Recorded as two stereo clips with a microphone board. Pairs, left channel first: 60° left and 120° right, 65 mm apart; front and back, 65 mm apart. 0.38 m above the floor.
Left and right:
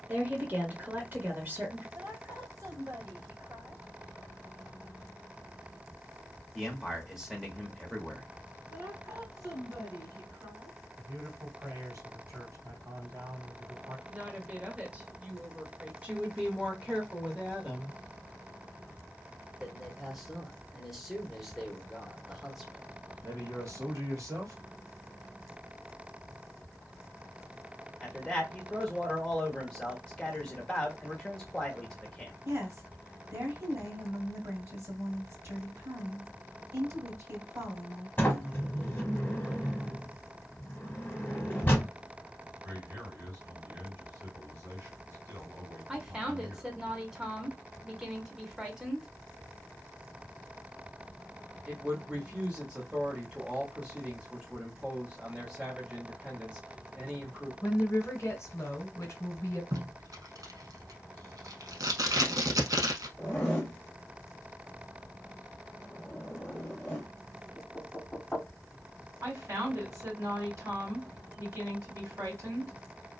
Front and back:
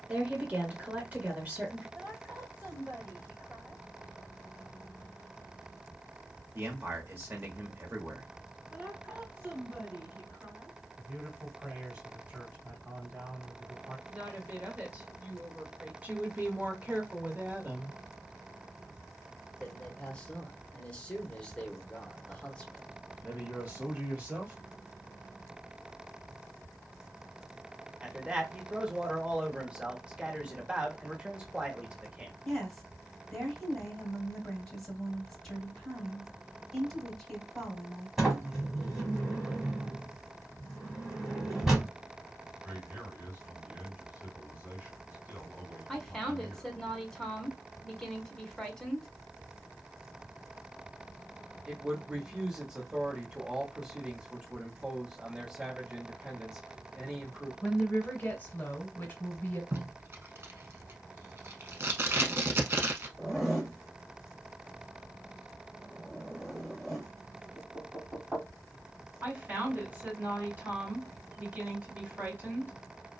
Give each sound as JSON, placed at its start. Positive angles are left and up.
{"t": 0.1, "sound": "a woman speaking", "azimuth_deg": -140, "distance_m": 1.1}
{"t": 1.9, "sound": "a woman speaking", "azimuth_deg": -125, "distance_m": 1.8}
{"t": 6.5, "sound": "a man speaking", "azimuth_deg": 160, "distance_m": 0.9}
{"t": 8.7, "sound": "a woman speaking", "azimuth_deg": -140, "distance_m": 1.7}
{"t": 11.0, "sound": "a man speaking", "azimuth_deg": -125, "distance_m": 1.9}
{"t": 14.1, "sound": "a woman speaking", "azimuth_deg": -170, "distance_m": 0.9}
{"t": 16.0, "sound": "a woman speaking", "azimuth_deg": -160, "distance_m": 1.0}
{"t": 19.6, "sound": "a man speaking", "azimuth_deg": -40, "distance_m": 0.9}
{"t": 23.2, "sound": "a man speaking", "azimuth_deg": -115, "distance_m": 1.5}
{"t": 28.0, "sound": "a man speaking", "azimuth_deg": 130, "distance_m": 1.0}
{"t": 32.5, "sound": "a woman speaking", "azimuth_deg": -85, "distance_m": 1.6}
{"t": 38.2, "sound": "a sliding door", "azimuth_deg": 100, "distance_m": 1.3}
{"t": 42.6, "sound": "a man speaking", "azimuth_deg": -135, "distance_m": 1.9}
{"t": 45.9, "sound": "a woman speaking", "azimuth_deg": -55, "distance_m": 0.8}
{"t": 51.7, "sound": "a man speaking", "azimuth_deg": 180, "distance_m": 1.1}
{"t": 57.6, "sound": "a woman speaking", "azimuth_deg": 45, "distance_m": 1.3}
{"t": 59.7, "sound": "tape being pulled", "azimuth_deg": -130, "distance_m": 0.6}
{"t": 63.2, "sound": "a zipper", "azimuth_deg": 90, "distance_m": 1.5}
{"t": 67.5, "sound": "knocking", "azimuth_deg": 125, "distance_m": 1.4}
{"t": 69.2, "sound": "a woman speaking", "azimuth_deg": -135, "distance_m": 2.0}